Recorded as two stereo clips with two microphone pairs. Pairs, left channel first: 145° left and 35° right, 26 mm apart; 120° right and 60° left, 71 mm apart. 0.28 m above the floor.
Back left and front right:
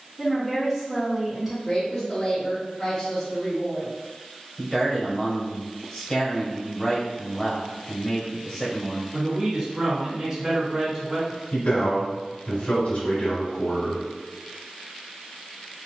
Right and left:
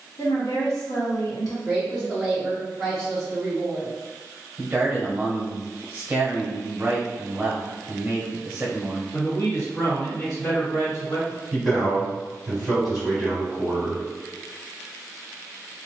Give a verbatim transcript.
Simmer very slowly until great was the labor, priceless the reward. He darted among them, scattering them right and left, and made for the sycamore. When the wheat is grown, it makes better bread to weather. He bowed and felt his way down the corridor.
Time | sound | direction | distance
0.2 | a woman speaking | 120° right | 1.7 m
1.6 | a woman speaking | 155° left | 1.6 m
4.6 | a man speaking | 90° left | 0.9 m
9.1 | a man speaking | 110° right | 1.7 m
11.5 | a man speaking | 145° left | 1.5 m